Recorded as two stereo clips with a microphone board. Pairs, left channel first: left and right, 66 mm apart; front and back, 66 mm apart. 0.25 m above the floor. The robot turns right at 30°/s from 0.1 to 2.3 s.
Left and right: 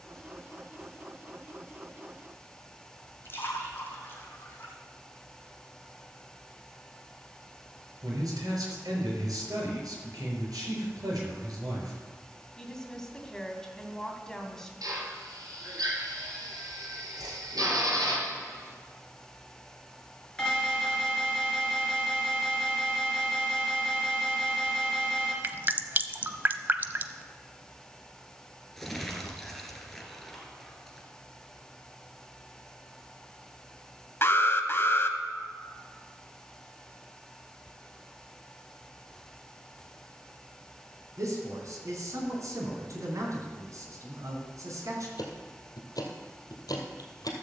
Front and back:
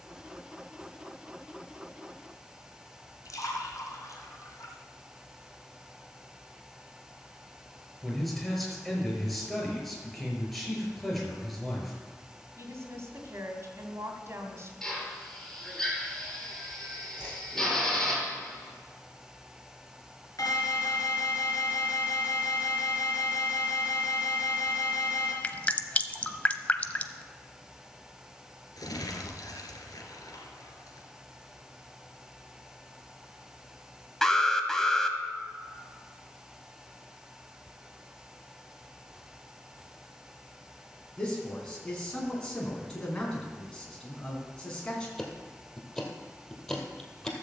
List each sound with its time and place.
3.2 s a splash: 30° left, 2.5 m
8.0 s a man speaking: 90° right, 5 m
12.6 s a woman speaking: 165° left, 1.8 m
14.8 s a drill: 85° right, 4.5 m
17.2 s a whoosh: 105° right, 4 m
20.4 s an alarm: 10° left, 3 m
25.4 s dripping: 55° right, 0.6 m
28.8 s crumpling: 5° left, 1.7 m
34.2 s an alarm: 80° left, 0.9 m
41.2 s a man speaking: 75° right, 3 m
45.2 s ticking: 80° left, 2 m